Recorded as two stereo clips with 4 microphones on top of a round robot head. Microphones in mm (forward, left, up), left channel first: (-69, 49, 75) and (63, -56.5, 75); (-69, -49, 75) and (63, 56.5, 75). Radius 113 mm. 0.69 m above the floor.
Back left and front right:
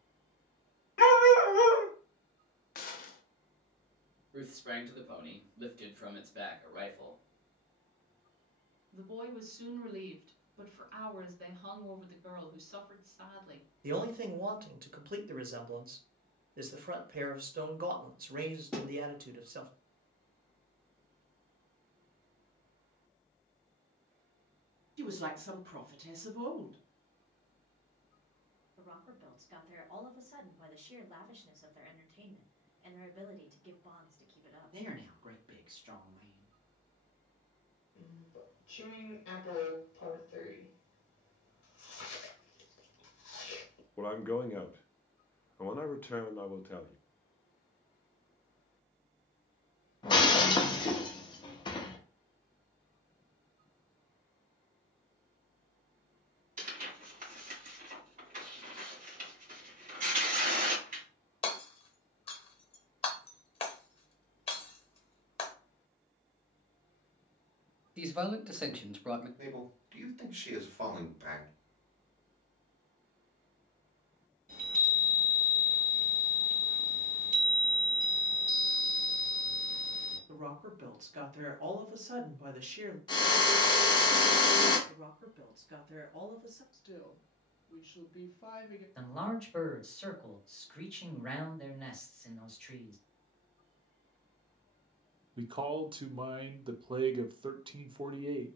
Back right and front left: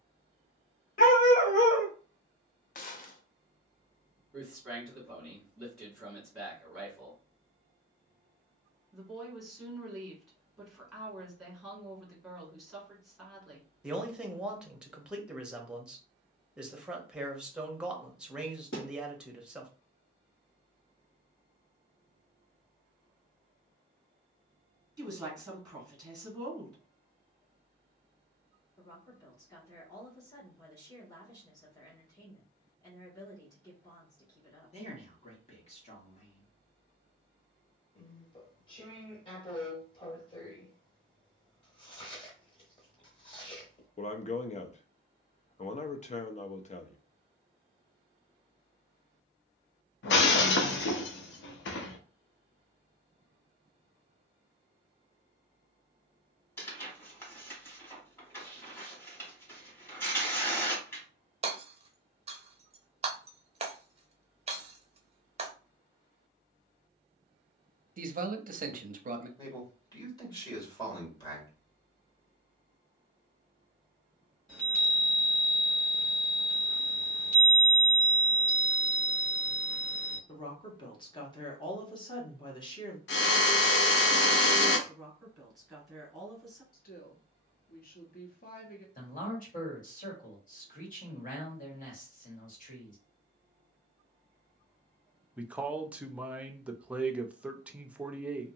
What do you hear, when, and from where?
1.0 s a dog barking: 175° left, 1.1 m
2.8 s a gunshot: straight behind, 0.5 m
4.3 s a man speaking: 50° right, 1.6 m
8.9 s a woman speaking: 50° right, 1.6 m
13.8 s a man speaking: 45° right, 0.9 m
18.7 s a thud: 135° right, 1.1 m
25.0 s a woman speaking: 55° right, 1.7 m
28.8 s a woman speaking: 75° right, 1.6 m
34.7 s a man speaking: 95° right, 1.4 m
38.0 s chewing: 155° left, 0.8 m
44.0 s a man speaking: 145° right, 0.6 m
50.0 s breaking glass: 155° right, 0.5 m
56.6 s tearing paper: 65° right, 1.9 m
61.4 s hammering: 85° left, 0.8 m
68.0 s a man speaking: 45° left, 0.6 m
69.4 s a man speaking: 75° right, 1.7 m
74.5 s a chime: 60° right, 1.7 m
80.3 s a woman speaking: 80° right, 1.0 m
83.1 s a drill: 155° right, 0.7 m
84.9 s a woman speaking: 50° right, 1.7 m
86.7 s a woman speaking: 155° right, 1.1 m
89.0 s a man speaking: 135° right, 1.6 m
95.4 s a man speaking: 35° right, 0.5 m